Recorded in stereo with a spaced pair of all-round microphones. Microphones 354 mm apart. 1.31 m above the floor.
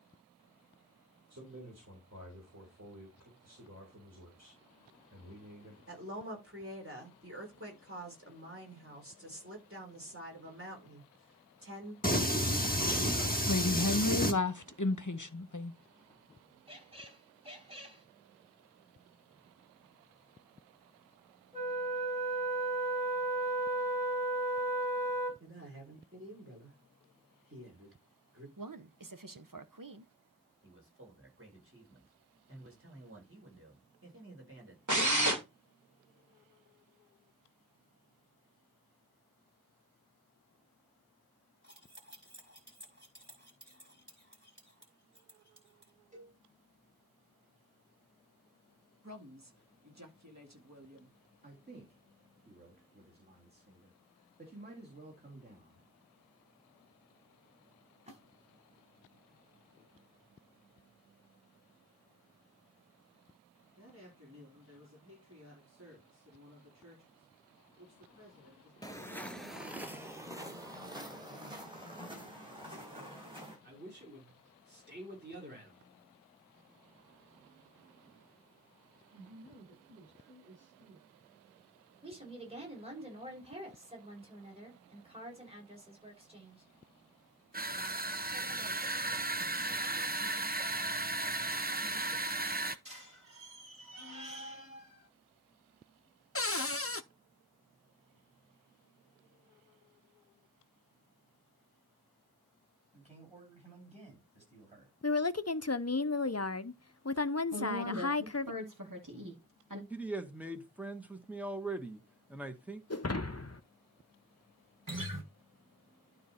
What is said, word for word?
Some minutes went by before Foley took the cigar from his lips, and leaning in. At Loma Prieta, the earthquake caused a mine house to slip down the side of a mountain. Ten... Lady Henry laughed impatiently. Did I have any opinion, brother? He had a good one is sufficient for a queen. He was full of their great achievements, and was telling what he would do if any of the bandits... Crumbs, ejaculated William. I think, he wrote with his lion's finger, that you might as well come down. That afternoon, there was a patriotic service in one of the churches, which the president was... I wish it would stay with the other animal. We shall meet again in London or in Paris, said one to another, and cards and addresses were exchanged. The king ordered him again to steal her. We were looking into a mean little yard, with on one side a high curved birds for her to eat. Kitty has made friends with me already, and I think...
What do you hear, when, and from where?
1.3 s a man speaking: 45° right (ahead or behind), 4 m
5.9 s a woman speaking: 40° right (ahead or behind), 4 m
12.0 s singing: 25° left (ahead or behind), 0.9 m
13.5 s a woman speaking: 55° left (ahead or behind), 0.9 m
16.7 s a squeak: 15° right (ahead or behind), 2.5 m
21.5 s a flute: 20° right (ahead or behind), 3.5 m
25.4 s a man speaking: 40° right (ahead or behind), 4 m
28.6 s a woman speaking: 65° right (ahead or behind), 0.9 m
30.6 s a man speaking: 35° right (ahead or behind), 4.5 m
34.9 s a drill: 55° right (ahead or behind), 3 m
41.6 s cutlery clinking: 35° right (ahead or behind), 3 m
46.1 s a cowbell: 20° right (ahead or behind), 5.5 m
49.0 s a woman speaking: 50° right (ahead or behind), 2.0 m
51.4 s a man speaking: 25° right (ahead or behind), 2.5 m
58.1 s a splash: 20° right (ahead or behind), 4 m
63.8 s a man speaking: 45° right (ahead or behind), 4 m
68.8 s footsteps: 10° left (ahead or behind), 1.3 m; by 73.5 s 15° right (ahead or behind), 6.5 m
73.6 s a man speaking: 30° right (ahead or behind), 4 m
79.1 s a woman speaking: 25° right (ahead or behind), 7 m
82.0 s a woman speaking: 15° right (ahead or behind), 3.5 m
87.5 s crushing: 25° right (ahead or behind), 0.7 m
92.8 s a squeak: 35° right (ahead or behind), 2.5 m
96.3 s a cupboard door: 40° left (ahead or behind), 0.6 m
102.9 s a man speaking: 20° right (ahead or behind), 9.5 m
105.0 s a woman speaking: 45° left (ahead or behind), 0.6 m
107.5 s a woman speaking: 60° right (ahead or behind), 2.5 m
109.9 s a man speaking: 5° right (ahead or behind), 1.2 m
112.9 s breaking glass: 45° left (ahead or behind), 0.7 m
114.9 s a guitar: 65° right (ahead or behind), 2 m